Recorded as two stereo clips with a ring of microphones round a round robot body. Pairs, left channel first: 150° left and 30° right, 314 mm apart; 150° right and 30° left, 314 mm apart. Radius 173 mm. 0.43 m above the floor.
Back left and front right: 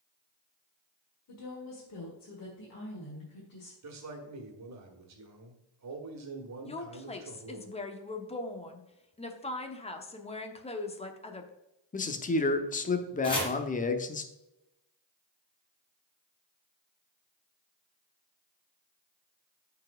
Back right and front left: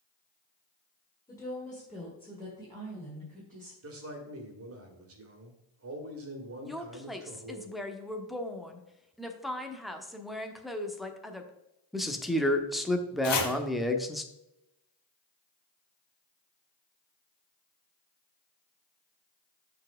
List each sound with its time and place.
1.3 s a woman speaking: 135° left, 1.8 m; by 3.7 s 95° left, 3 m
3.8 s a man speaking: 5° right, 1.7 m
6.7 s a woman speaking: 120° left, 1.0 m
11.9 s a man speaking: 120° left, 0.8 m
13.2 s chopping: 135° right, 1.6 m